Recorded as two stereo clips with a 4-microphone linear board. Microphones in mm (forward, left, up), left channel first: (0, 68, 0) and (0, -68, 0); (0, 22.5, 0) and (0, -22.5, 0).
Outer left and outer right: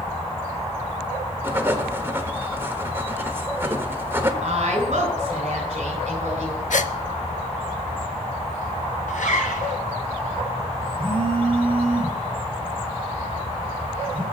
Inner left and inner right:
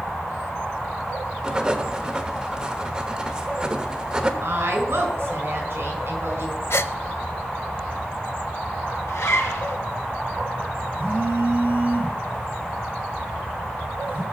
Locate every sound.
1.4 s writing: 15° right (ahead or behind), 1.2 m
4.4 s a woman speaking: 55° right (ahead or behind), 4.5 m
6.7 s a gasp: 65° left (ahead or behind), 0.6 m
9.1 s a zipper: 75° left (ahead or behind), 2 m
11.0 s a phone buzzing: 45° right (ahead or behind), 5 m